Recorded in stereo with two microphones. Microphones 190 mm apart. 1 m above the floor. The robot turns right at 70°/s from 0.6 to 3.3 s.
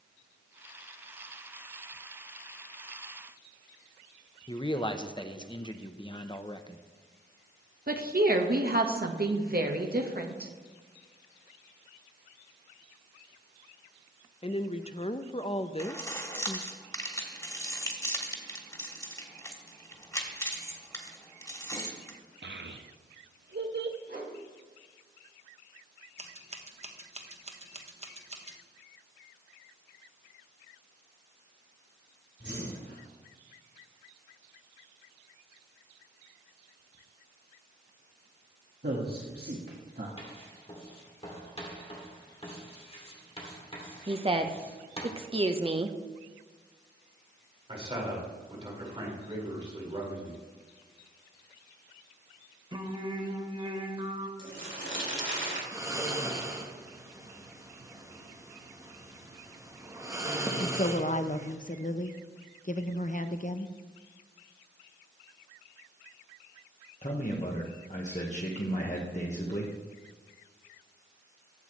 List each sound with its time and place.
4.5 s a man speaking: 25° left (ahead or behind), 0.6 m
7.9 s a woman speaking: 55° right (ahead or behind), 1.1 m
14.4 s a woman speaking: 35° left (ahead or behind), 0.5 m
15.8 s keys jangling: 20° left (ahead or behind), 1.4 m
22.4 s a child speaking: 70° right (ahead or behind), 0.5 m
24.1 s a whoosh: 55° right (ahead or behind), 2 m
26.2 s scissors: 35° right (ahead or behind), 1.1 m
32.4 s breathing: 70° left (ahead or behind), 3.5 m
38.8 s a man speaking: 55° right (ahead or behind), 1.5 m
40.2 s writing: 35° left (ahead or behind), 2.5 m
44.1 s a woman speaking: 30° right (ahead or behind), 0.7 m
47.7 s a man speaking: 30° right (ahead or behind), 4.5 m
52.7 s singing: 25° right (ahead or behind), 0.9 m
54.4 s crumpling: 85° right, 3.5 m
55.7 s snoring: 15° right (ahead or behind), 1.1 m
60.6 s a woman speaking: 45° left (ahead or behind), 0.6 m
67.0 s a man speaking: 40° left (ahead or behind), 1.0 m